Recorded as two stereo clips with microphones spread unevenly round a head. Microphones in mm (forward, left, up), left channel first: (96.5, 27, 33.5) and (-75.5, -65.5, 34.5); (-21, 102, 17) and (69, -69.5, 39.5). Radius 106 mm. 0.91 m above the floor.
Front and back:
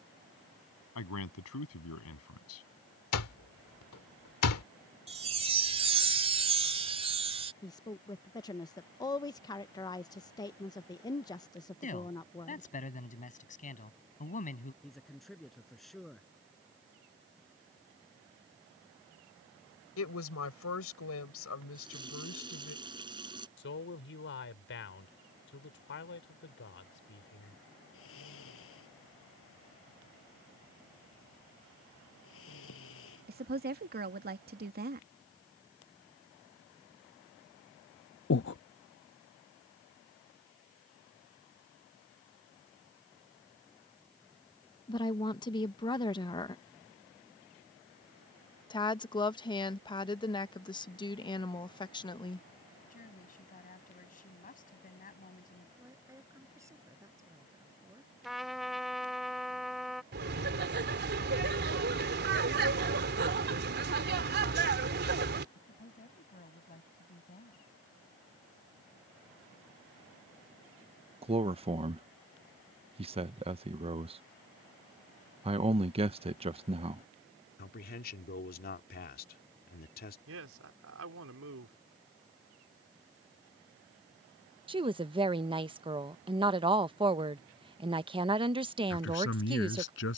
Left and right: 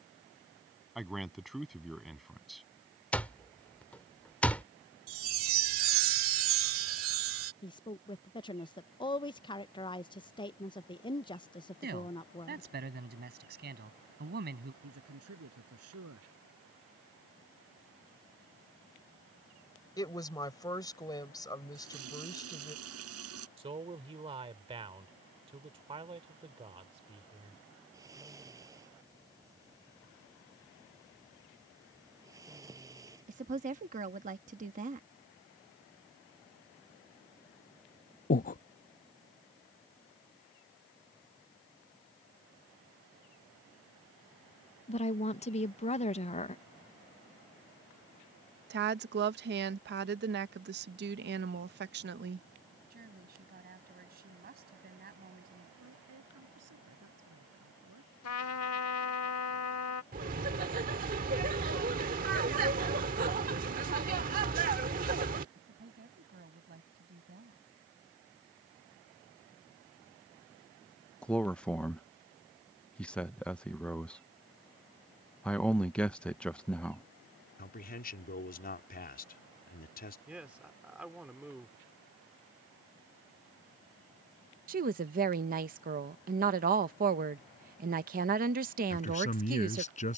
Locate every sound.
0.9 s a man speaking: 25° left
3.1 s an alarm clock: 35° left
5.1 s a chime: 90° right
7.6 s a woman speaking: 85° left
11.8 s a man speaking: 25° right
14.8 s a man speaking: 60° right
20.0 s a woman speaking: 45° left
21.8 s a running tap: 85° right
23.6 s a man speaking: straight ahead
27.9 s snoring: 10° left
33.3 s a woman speaking: 115° right
38.3 s breathing: 65° left
44.9 s a woman speaking: 90° left
48.7 s a woman speaking: 35° right
52.9 s a woman speaking: 20° right
55.8 s a woman speaking: 75° right
58.2 s a trumpet: 120° left
60.1 s laughter: 115° right
65.5 s a woman speaking: 20° right
71.2 s a man speaking: 175° right
77.6 s a man speaking: 75° left
80.3 s a man speaking: 145° right
84.7 s a woman speaking: 95° right
88.9 s a man speaking: 65° left